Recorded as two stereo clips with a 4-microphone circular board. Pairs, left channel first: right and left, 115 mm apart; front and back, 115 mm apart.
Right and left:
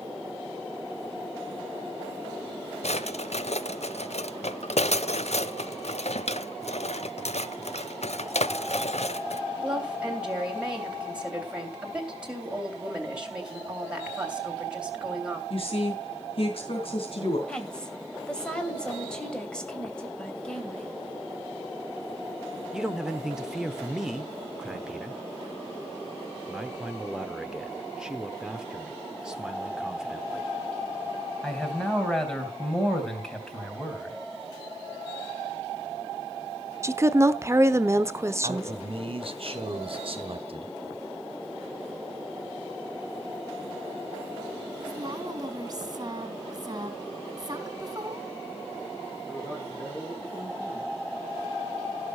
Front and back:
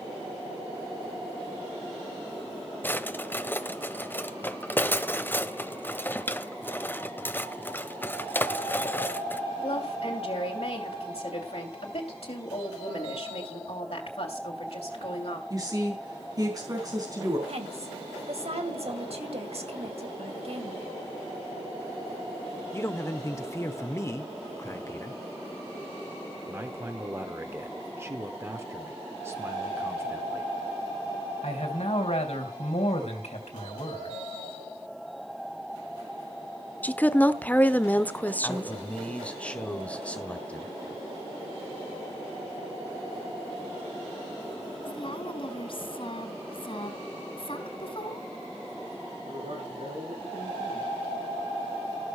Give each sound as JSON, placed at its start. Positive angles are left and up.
{"t": 2.8, "sound": "a drawer", "azimuth_deg": -75, "distance_m": 0.7}
{"t": 9.6, "sound": "a woman speaking", "azimuth_deg": 10, "distance_m": 3.0}
{"t": 15.5, "sound": "a woman speaking", "azimuth_deg": -125, "distance_m": 3.5}
{"t": 17.5, "sound": "a woman speaking", "azimuth_deg": -170, "distance_m": 2.5}
{"t": 22.7, "sound": "a man speaking", "azimuth_deg": 10, "distance_m": 1.0}
{"t": 26.5, "sound": "a man speaking", "azimuth_deg": 165, "distance_m": 0.9}
{"t": 31.4, "sound": "a man speaking", "azimuth_deg": -5, "distance_m": 3.0}
{"t": 36.8, "sound": "a woman speaking", "azimuth_deg": 60, "distance_m": 0.9}
{"t": 38.4, "sound": "a man speaking", "azimuth_deg": 75, "distance_m": 1.8}
{"t": 44.8, "sound": "a woman speaking", "azimuth_deg": 35, "distance_m": 2.5}
{"t": 49.2, "sound": "a man speaking", "azimuth_deg": -160, "distance_m": 9.5}